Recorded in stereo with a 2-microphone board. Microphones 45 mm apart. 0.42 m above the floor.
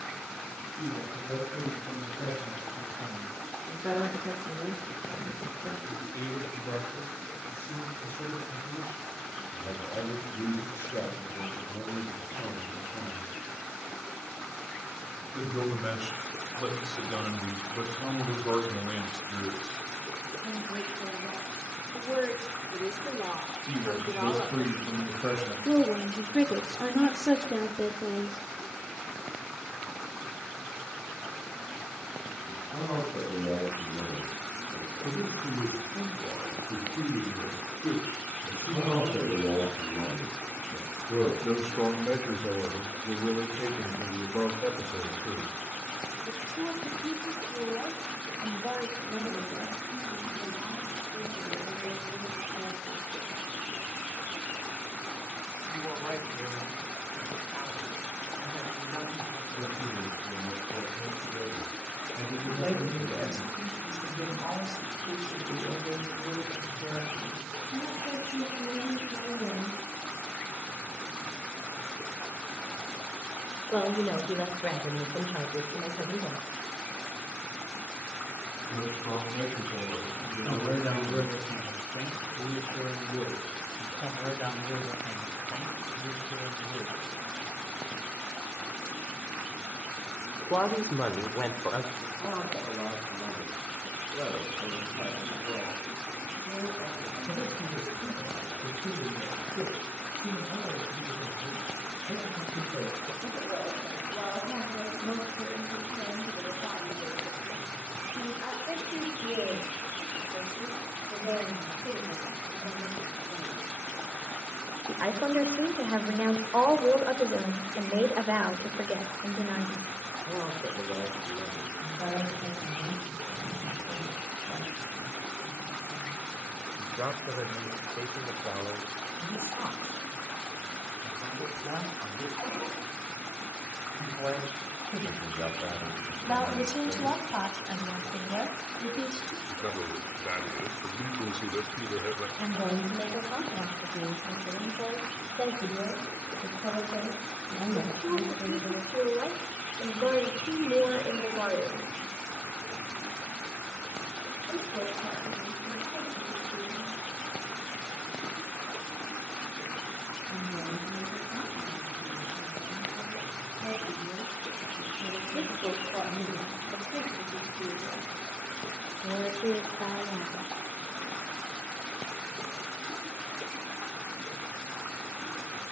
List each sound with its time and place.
0.8 s a man speaking: 55° left (ahead or behind), 6 m; by 3.3 s 70° left (ahead or behind), 8.5 m
3.7 s a woman speaking: 15° right (ahead or behind), 4 m
5.8 s a man speaking: 55° left (ahead or behind), 6.5 m
9.5 s a man speaking: 80° left, 7 m
15.3 s a man speaking: 15° right (ahead or behind), 2.5 m
20.4 s a woman speaking: 30° left (ahead or behind), 4 m
21.9 s a woman speaking: 5° right (ahead or behind), 1.2 m
23.7 s a man speaking: 5° left (ahead or behind), 1.8 m
25.6 s a woman speaking: 5° left (ahead or behind), 0.8 m
32.4 s a man speaking: 80° left, 8 m
35.0 s a man speaking: 55° left (ahead or behind), 5 m
38.4 s a man speaking: centre (ahead or behind), 6.5 m
41.4 s a man speaking: 15° left (ahead or behind), 1.4 m
46.2 s a woman speaking: 20° right (ahead or behind), 2.5 m
49.0 s a woman speaking: 10° right (ahead or behind), 5.5 m
55.7 s a woman speaking: 30° left (ahead or behind), 3.5 m
59.5 s a man speaking: 70° left (ahead or behind), 7.5 m
62.4 s a woman speaking: centre (ahead or behind), 7.5 m
67.7 s a woman speaking: 80° left, 4 m
73.7 s a woman speaking: 30° left (ahead or behind), 1.4 m
78.7 s a man speaking: 70° left (ahead or behind), 4 m
80.2 s a man speaking: 70° left (ahead or behind), 4 m
83.8 s a man speaking: 30° left (ahead or behind), 1.9 m
90.5 s a woman speaking: 35° left (ahead or behind), 0.9 m
92.0 s a man speaking: 40° left (ahead or behind), 3.5 m
97.3 s a man speaking: 30° right (ahead or behind), 10 m
103.2 s a woman speaking: 50° left (ahead or behind), 4.5 m
108.7 s a woman speaking: 35° right (ahead or behind), 2.5 m
114.9 s a woman speaking: 40° right (ahead or behind), 1.3 m
120.0 s a man speaking: 5° left (ahead or behind), 1.3 m
121.8 s a woman speaking: 75° left (ahead or behind), 9.5 m
126.8 s a man speaking: 50° right (ahead or behind), 1.1 m
129.2 s a man speaking: 70° right (ahead or behind), 2.5 m
132.4 s a cupboard door: 50° left (ahead or behind), 4 m
134.0 s a man speaking: 35° right (ahead or behind), 2 m
136.3 s a woman speaking: 20° left (ahead or behind), 2.0 m
139.4 s a man speaking: 20° left (ahead or behind), 0.8 m
142.4 s a woman speaking: 25° right (ahead or behind), 2.5 m
147.7 s a woman speaking: 40° right (ahead or behind), 1.8 m
154.5 s a woman speaking: 45° left (ahead or behind), 9 m
160.3 s a woman speaking: 20° right (ahead or behind), 3 m
165.3 s a woman speaking: 30° right (ahead or behind), 6 m
169.0 s a woman speaking: 35° left (ahead or behind), 1.1 m